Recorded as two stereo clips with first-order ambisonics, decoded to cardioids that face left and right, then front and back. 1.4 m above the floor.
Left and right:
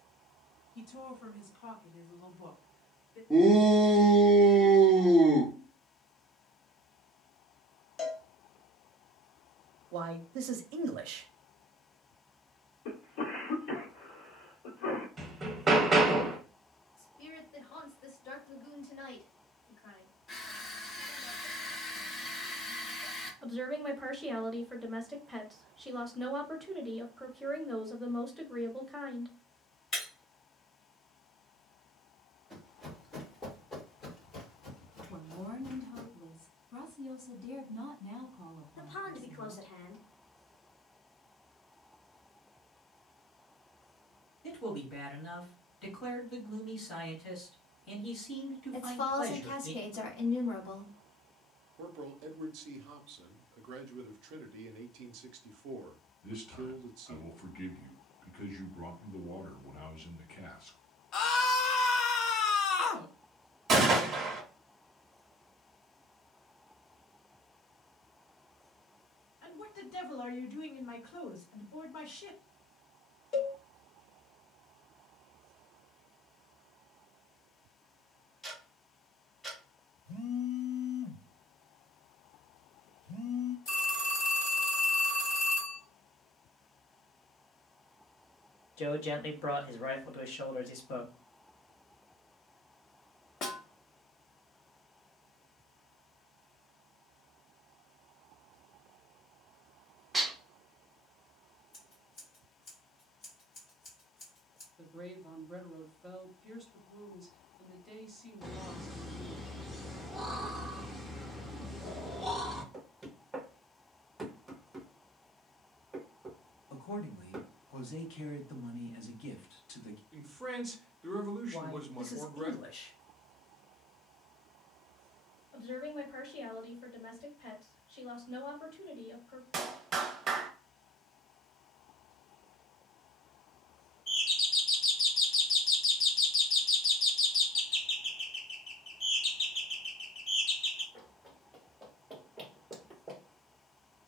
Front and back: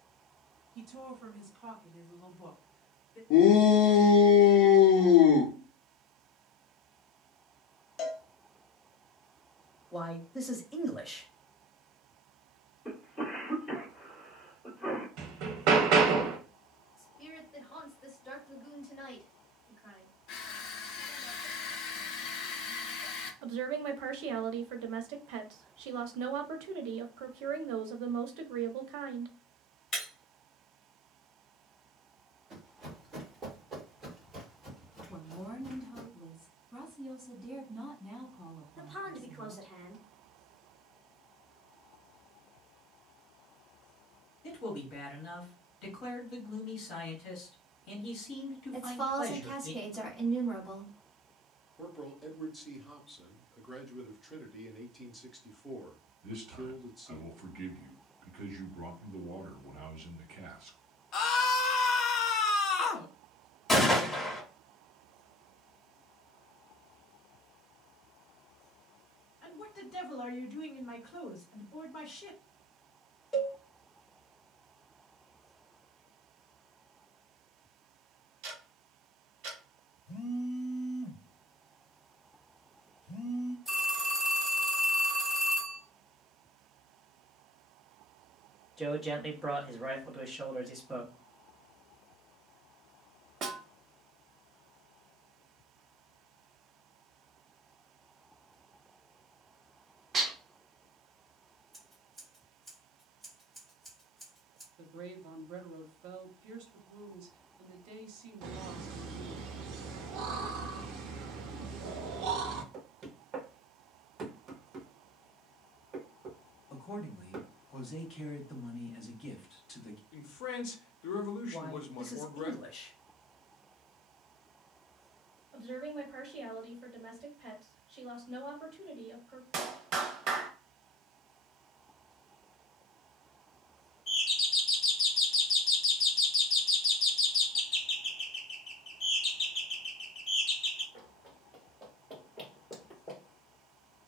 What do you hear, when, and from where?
0.8 s a woman speaking: 130° left, 0.8 m; by 3.2 s 55° left, 1.2 m
3.3 s a shout: straight ahead, 0.5 m
8.0 s a cowbell: 35° left, 0.6 m
9.9 s a man speaking: 85° right, 0.5 m
12.8 s a cough: 80° left, 1.5 m
15.2 s hammering: 165° right, 0.7 m
17.0 s a woman speaking: 80° left, 1.4 m
20.3 s crushing: 25° left, 0.5 m
23.4 s a woman speaking: straight behind, 0.6 m
29.9 s breaking glass: 45° left, 1.6 m
32.5 s running footsteps: 175° left, 1.4 m; by 36.1 s 90° left, 2.5 m
35.1 s a woman speaking: 90° left, 1.9 m
38.8 s a woman speaking: 100° left, 1.2 m
44.4 s a man speaking: 35° left, 1.5 m
48.7 s a woman speaking: 85° left, 1.0 m
51.8 s a man speaking: 85° right, 0.6 m
56.2 s a man speaking: 135° left, 1.1 m
61.1 s a scream: 45° left, 0.5 m
63.7 s a gunshot: 50° right, 1.0 m
69.4 s a woman speaking: 65° left, 1.5 m
73.3 s a cowbell: 75° left, 0.9 m
78.4 s ticking: 170° left, 1.1 m
80.0 s a phone buzzing: 75° left, 1.7 m
83.7 s a phone ringing: 90° left, 1.7 m
88.8 s a man speaking: 85° left, 0.8 m
93.4 s a snare drum: 130° left, 0.7 m
100.1 s dishes clattering: 165° right, 0.6 m
101.7 s scissors: 100° left, 1.7 m
104.8 s a woman speaking: 175° left, 0.8 m
108.4 s laughter: 170° left, 0.6 m
112.7 s knocking: 160° right, 0.6 m
116.7 s a man speaking: 65° left, 0.9 m
120.1 s a man speaking: straight ahead, 0.6 m
121.5 s a man speaking: 45° left, 0.7 m
125.5 s a woman speaking: 100° left, 1.3 m
129.5 s a clap: 150° right, 0.6 m
134.1 s a doorbell: 55° left, 1.2 m
140.9 s running footsteps: 160° left, 1.6 m; by 143.2 s 10° left, 1.4 m